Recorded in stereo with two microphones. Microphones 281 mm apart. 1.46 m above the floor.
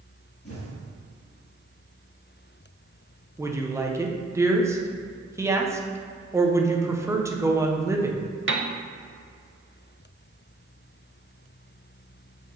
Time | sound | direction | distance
0.5 | an explosion | 55° left (ahead or behind) | 1.4 m
3.4 | a woman speaking | 10° right (ahead or behind) | 0.9 m
8.5 | a piano | 45° right (ahead or behind) | 0.6 m